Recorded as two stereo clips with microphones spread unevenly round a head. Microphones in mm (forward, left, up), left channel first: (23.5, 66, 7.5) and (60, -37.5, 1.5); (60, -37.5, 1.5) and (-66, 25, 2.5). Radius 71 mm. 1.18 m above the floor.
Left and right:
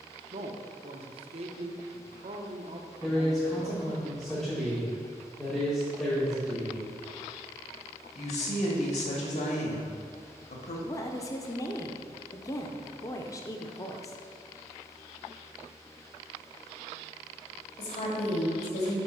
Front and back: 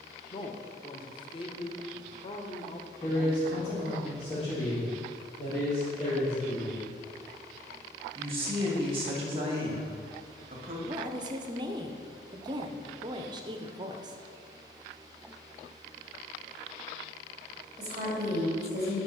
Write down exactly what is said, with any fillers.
For there is consequently such a being, that is, there is a being. You see in me such as I am. Approach. What is his name? Again, boyish, eager voice. His heart beating is busy.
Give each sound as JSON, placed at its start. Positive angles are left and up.
{"t": 0.3, "sound": "a man speaking", "azimuth_deg": -75, "distance_m": 0.8}
{"t": 3.0, "sound": "a man speaking", "azimuth_deg": 25, "distance_m": 2.5}
{"t": 8.2, "sound": "a woman speaking", "azimuth_deg": 100, "distance_m": 1.9}
{"t": 10.8, "sound": "a woman speaking", "azimuth_deg": 140, "distance_m": 0.6}
{"t": 17.8, "sound": "a woman speaking", "azimuth_deg": 95, "distance_m": 3.0}